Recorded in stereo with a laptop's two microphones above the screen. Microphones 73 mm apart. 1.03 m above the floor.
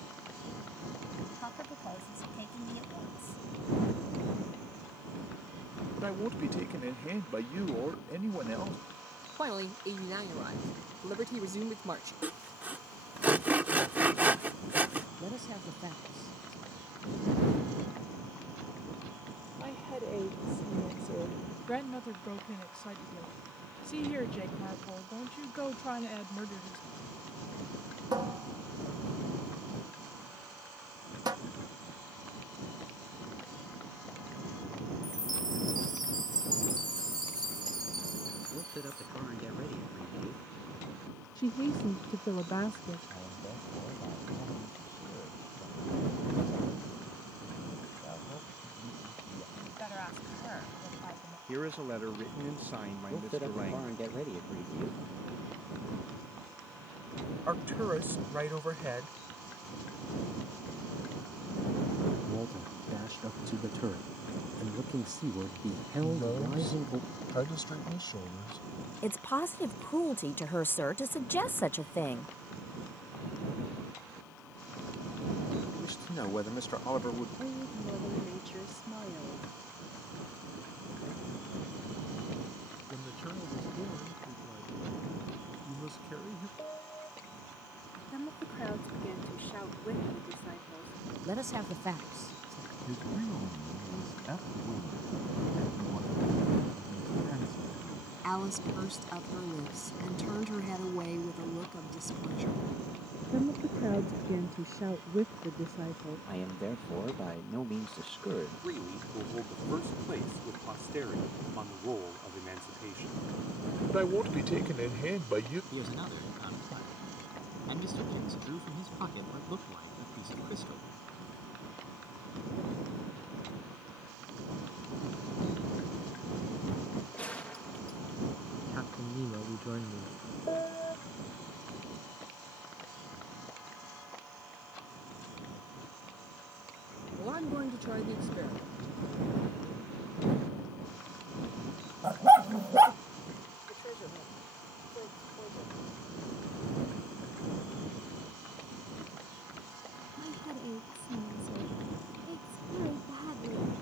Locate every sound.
1.4 s a woman speaking: 30° left (ahead or behind)
6.0 s a man speaking: 35° right (ahead or behind)
9.4 s a man speaking: 55° right (ahead or behind)
12.2 s sawing: 25° right (ahead or behind)
15.2 s a man speaking: 55° right (ahead or behind)
19.6 s a woman speaking: 10° right (ahead or behind)
21.7 s a woman speaking: 15° left (ahead or behind)
28.1 s a cupboard door: 70° right (ahead or behind)
35.0 s a chime: 75° right (ahead or behind)
38.5 s a man speaking: 20° right (ahead or behind)
41.4 s a woman speaking: 65° left (ahead or behind)
43.1 s a man speaking: 55° left (ahead or behind)
49.6 s a woman speaking: 15° left (ahead or behind)
51.5 s a man speaking: 25° right (ahead or behind)
53.1 s a man speaking: 20° right (ahead or behind)
57.5 s a woman speaking: 25° right (ahead or behind)
62.3 s a man speaking: 60° right (ahead or behind)
66.0 s a man speaking: 80° left
69.0 s a woman speaking: 30° left (ahead or behind)
75.7 s a man speaking: 65° left (ahead or behind)
77.4 s a woman speaking: 5° right (ahead or behind)
82.9 s a man speaking: centre (ahead or behind)
86.6 s a piano: 60° left (ahead or behind)
88.1 s a woman speaking: 25° left (ahead or behind)
91.2 s a man speaking: 45° right (ahead or behind)
92.9 s a man speaking: 5° left (ahead or behind)
98.2 s a woman speaking: centre (ahead or behind)
103.3 s a woman speaking: 45° right (ahead or behind)
106.3 s a man speaking: 10° left (ahead or behind)
108.6 s a man speaking: 35° right (ahead or behind)
113.9 s a man speaking: 20° right (ahead or behind)
115.7 s a man speaking: 85° right
127.1 s a gunshot: 20° left (ahead or behind)
128.7 s a man speaking: 15° right (ahead or behind)
130.5 s a piano: 85° left
137.2 s a woman speaking: 75° right (ahead or behind)
142.0 s a dog barking: 45° right (ahead or behind)
143.7 s a woman speaking: 80° left
150.2 s a woman speaking: 85° right